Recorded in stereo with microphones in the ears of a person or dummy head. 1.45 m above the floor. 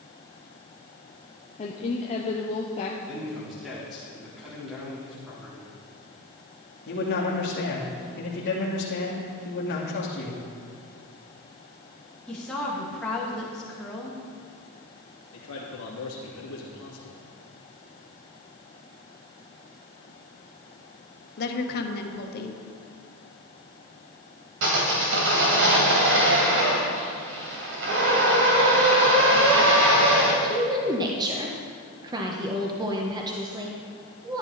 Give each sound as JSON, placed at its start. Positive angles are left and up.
{"t": 1.6, "sound": "a woman speaking", "side_deg": 35, "distance_m": 0.8}
{"t": 3.1, "sound": "a man speaking", "side_deg": 0, "distance_m": 3.5}
{"t": 6.9, "sound": "a man speaking", "side_deg": 50, "distance_m": 2.0}
{"t": 12.3, "sound": "a woman speaking", "side_deg": 5, "distance_m": 2.0}
{"t": 15.3, "sound": "a man speaking", "side_deg": 75, "distance_m": 2.5}
{"t": 21.4, "sound": "a woman speaking", "side_deg": 50, "distance_m": 1.5}
{"t": 24.6, "sound": "sawing", "side_deg": -65, "distance_m": 3.0}
{"t": 30.4, "sound": "a woman speaking", "side_deg": -25, "distance_m": 1.1}